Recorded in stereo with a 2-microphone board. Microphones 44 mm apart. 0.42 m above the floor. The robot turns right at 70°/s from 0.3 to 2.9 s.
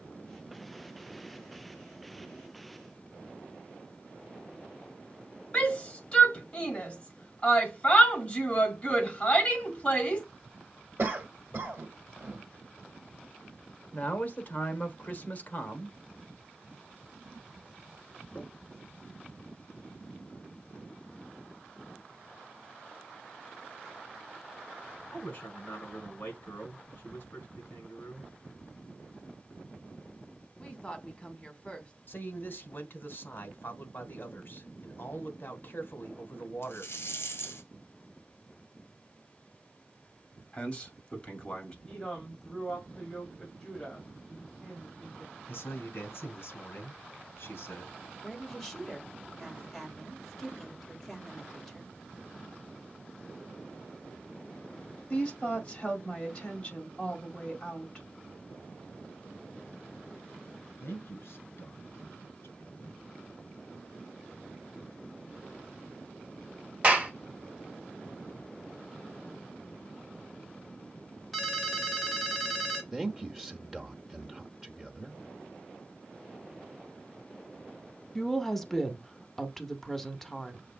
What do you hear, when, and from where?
5.5 s a shout: 25° left (ahead or behind), 1.9 m
11.0 s a cough: 50° right (ahead or behind), 1.3 m
13.9 s a man speaking: 40° left (ahead or behind), 1.3 m
18.4 s knocking: 35° left (ahead or behind), 3.5 m
25.1 s a man speaking: 45° left (ahead or behind), 5 m
30.6 s a woman speaking: 20° left (ahead or behind), 1.1 m
32.1 s a man speaking: 50° left (ahead or behind), 1.3 m
36.6 s a rattle: 65° left (ahead or behind), 1.6 m
40.5 s a man speaking: 25° left (ahead or behind), 2 m
41.9 s a woman speaking: 20° left (ahead or behind), 2.0 m
45.5 s a man speaking: 55° left (ahead or behind), 3 m
48.2 s a woman speaking: centre (ahead or behind), 1.7 m
55.1 s a woman speaking: 25° left (ahead or behind), 2.5 m
60.8 s a man speaking: 65° left (ahead or behind), 3 m
66.8 s a clap: 30° right (ahead or behind), 1.6 m
71.3 s a ringtone: 5° left (ahead or behind), 1.7 m
72.9 s a man speaking: 10° right (ahead or behind), 0.8 m
78.2 s a woman speaking: 5° left (ahead or behind), 0.9 m